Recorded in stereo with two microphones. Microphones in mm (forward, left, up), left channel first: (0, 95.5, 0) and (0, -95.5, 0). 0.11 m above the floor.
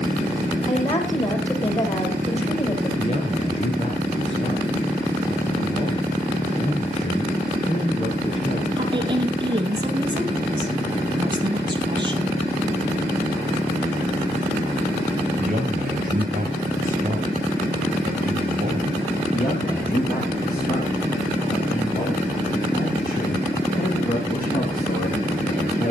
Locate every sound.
0.7 s a woman speaking: 35° left (ahead or behind), 4.5 m
3.0 s a man speaking: 35° left (ahead or behind), 1.9 m
8.8 s a woman speaking: 25° right (ahead or behind), 2.5 m
15.4 s a man speaking: 50° right (ahead or behind), 2.5 m
19.3 s a man speaking: 55° left (ahead or behind), 4 m